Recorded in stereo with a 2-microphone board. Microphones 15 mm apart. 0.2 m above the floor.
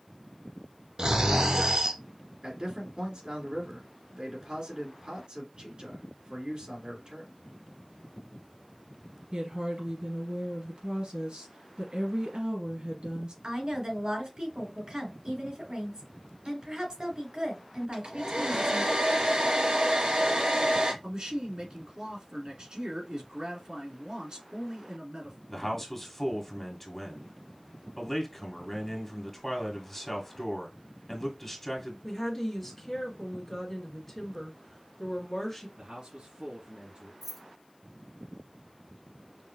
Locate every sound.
1.0 s snoring: 55° right (ahead or behind), 0.8 m
2.4 s a man speaking: 55° right (ahead or behind), 2.5 m
9.3 s a woman speaking: 70° right (ahead or behind), 2.5 m
13.4 s a woman speaking: 45° right (ahead or behind), 3 m
17.9 s a hair dryer: 70° right (ahead or behind), 3 m
21.0 s a man speaking: 50° right (ahead or behind), 2.0 m
25.5 s a man speaking: 20° left (ahead or behind), 1.1 m
32.0 s a woman speaking: 15° left (ahead or behind), 1.7 m
35.8 s a man speaking: 65° right (ahead or behind), 2.5 m
37.2 s keys jangling: 5° right (ahead or behind), 0.7 m